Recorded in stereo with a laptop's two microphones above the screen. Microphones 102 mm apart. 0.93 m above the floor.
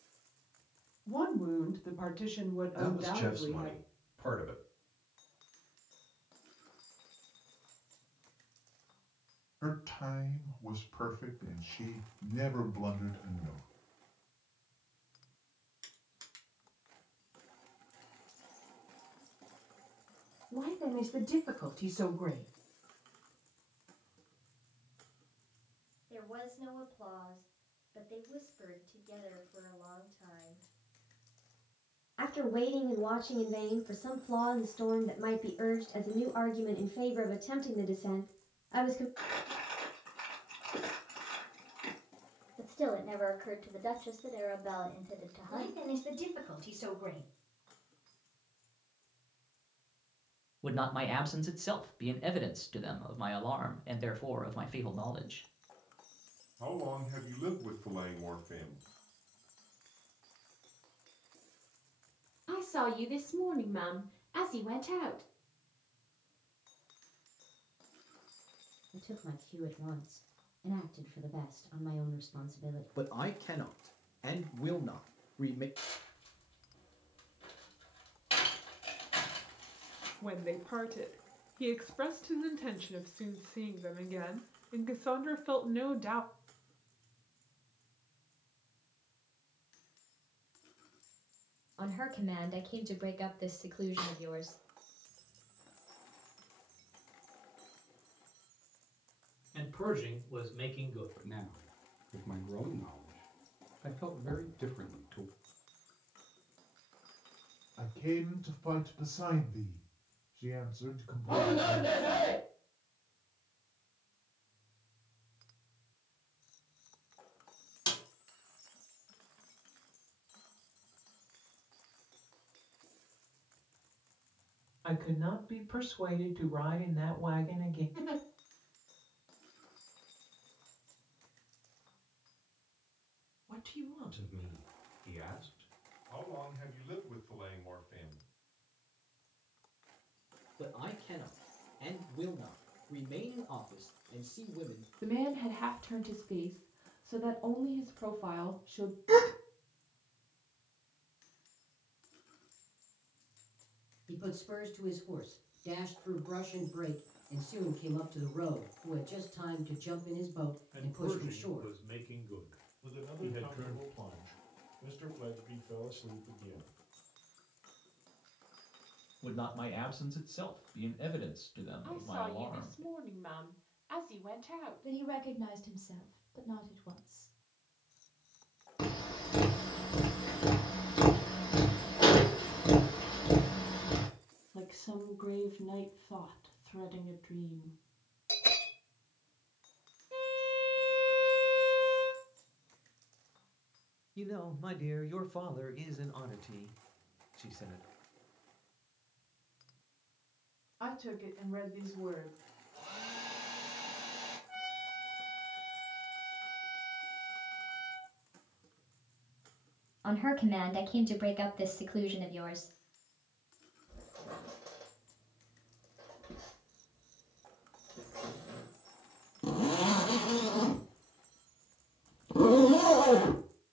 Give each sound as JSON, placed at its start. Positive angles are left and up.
{"t": 1.1, "sound": "a woman speaking", "side_deg": 50, "distance_m": 0.8}
{"t": 2.8, "sound": "a man speaking", "side_deg": -5, "distance_m": 1.7}
{"t": 9.6, "sound": "a man speaking", "side_deg": 30, "distance_m": 0.9}
{"t": 15.8, "sound": "crushing", "side_deg": -35, "distance_m": 0.7}
{"t": 20.5, "sound": "a woman speaking", "side_deg": -30, "distance_m": 0.7}
{"t": 26.1, "sound": "a woman speaking", "side_deg": -15, "distance_m": 1.4}
{"t": 32.2, "sound": "a woman speaking", "side_deg": 45, "distance_m": 1.0}
{"t": 39.2, "sound": "crumpling", "side_deg": -5, "distance_m": 1.8}
{"t": 42.6, "sound": "a woman speaking", "side_deg": -30, "distance_m": 1.4}
{"t": 45.5, "sound": "a woman speaking", "side_deg": -60, "distance_m": 1.2}
{"t": 50.6, "sound": "a man speaking", "side_deg": 5, "distance_m": 0.5}
{"t": 56.6, "sound": "a man speaking", "side_deg": -35, "distance_m": 1.0}
{"t": 62.5, "sound": "a woman speaking", "side_deg": 20, "distance_m": 1.1}
{"t": 68.9, "sound": "a woman speaking", "side_deg": -40, "distance_m": 0.6}
{"t": 73.0, "sound": "a man speaking", "side_deg": 35, "distance_m": 0.5}
{"t": 75.8, "sound": "dishes clattering", "side_deg": 65, "distance_m": 1.0}
{"t": 80.2, "sound": "a woman speaking", "side_deg": -10, "distance_m": 0.7}
{"t": 91.8, "sound": "a woman speaking", "side_deg": -35, "distance_m": 1.0}
{"t": 94.0, "sound": "a snare drum", "side_deg": -65, "distance_m": 1.7}
{"t": 99.5, "sound": "a man speaking", "side_deg": 5, "distance_m": 1.6}
{"t": 101.2, "sound": "a man speaking", "side_deg": 10, "distance_m": 0.7}
{"t": 104.2, "sound": "knocking", "side_deg": -45, "distance_m": 0.5}
{"t": 107.8, "sound": "a man speaking", "side_deg": -30, "distance_m": 0.8}
{"t": 111.3, "sound": "a shout", "side_deg": 55, "distance_m": 1.1}
{"t": 117.9, "sound": "a snare drum", "side_deg": 45, "distance_m": 1.2}
{"t": 124.8, "sound": "a woman speaking", "side_deg": -50, "distance_m": 1.7}
{"t": 127.9, "sound": "a giggle", "side_deg": -5, "distance_m": 1.7}
{"t": 133.5, "sound": "a man speaking", "side_deg": -55, "distance_m": 1.9}
{"t": 136.1, "sound": "a man speaking", "side_deg": -5, "distance_m": 1.6}
{"t": 140.6, "sound": "a man speaking", "side_deg": -60, "distance_m": 0.9}
{"t": 145.0, "sound": "a woman speaking", "side_deg": -20, "distance_m": 0.9}
{"t": 149.1, "sound": "a gasp", "side_deg": -80, "distance_m": 0.6}
{"t": 154.1, "sound": "a man speaking", "side_deg": -30, "distance_m": 1.3}
{"t": 160.7, "sound": "a man speaking", "side_deg": -30, "distance_m": 1.1}
{"t": 162.8, "sound": "a man speaking", "side_deg": -50, "distance_m": 1.6}
{"t": 169.2, "sound": "a man speaking", "side_deg": 50, "distance_m": 0.9}
{"t": 171.8, "sound": "a woman speaking", "side_deg": -10, "distance_m": 1.0}
{"t": 174.8, "sound": "a woman speaking", "side_deg": 40, "distance_m": 0.9}
{"t": 178.8, "sound": "tapping", "side_deg": 45, "distance_m": 0.8}
{"t": 184.5, "sound": "a woman speaking", "side_deg": 75, "distance_m": 1.3}
{"t": 188.3, "sound": "a bell", "side_deg": 25, "distance_m": 0.5}
{"t": 190.1, "sound": "a violin", "side_deg": -70, "distance_m": 0.6}
{"t": 194.2, "sound": "a man speaking", "side_deg": 5, "distance_m": 0.5}
{"t": 200.8, "sound": "a woman speaking", "side_deg": -50, "distance_m": 1.3}
{"t": 202.7, "sound": "a hair dryer", "side_deg": -40, "distance_m": 0.8}
{"t": 204.5, "sound": "a trumpet", "side_deg": 0, "distance_m": 0.7}
{"t": 210.0, "sound": "a woman speaking", "side_deg": -15, "distance_m": 1.3}
{"t": 213.9, "sound": "a squeak", "side_deg": -30, "distance_m": 1.0}
{"t": 219.4, "sound": "a zipper", "side_deg": 65, "distance_m": 0.5}